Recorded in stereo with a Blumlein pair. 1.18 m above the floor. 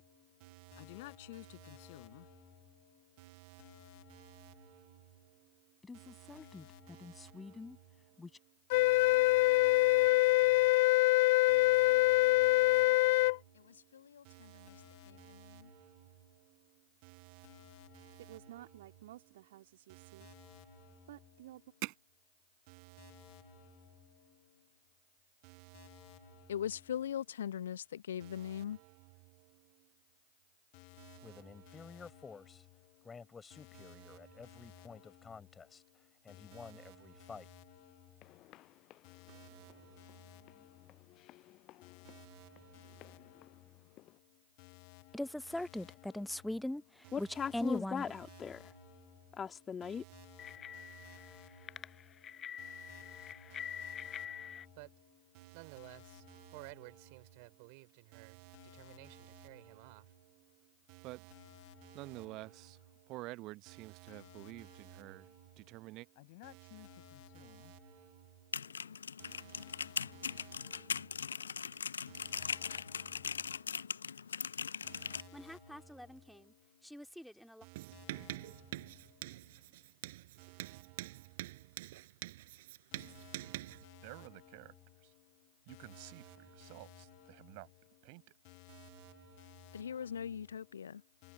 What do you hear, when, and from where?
0.8 s a man speaking: 50° left
5.8 s a woman speaking: 10° left
8.7 s a flute: 50° left
13.5 s a woman speaking: 70° left
18.2 s a woman speaking: 55° right
21.8 s hammering: 45° right
26.5 s a woman speaking: 65° left
31.2 s a man speaking: 15° left
38.2 s footsteps: 35° left
45.1 s a woman speaking: 5° left
47.1 s a woman speaking: 20° left
50.4 s a bicycle bell: 25° left
54.8 s a man speaking: 45° right
61.0 s a man speaking: 40° right
66.2 s a man speaking: 50° left
68.5 s typing on a keyboard: 70° left
75.3 s a woman speaking: straight ahead
77.8 s writing: 55° right
84.0 s a man speaking: 45° right
89.7 s a woman speaking: 70° left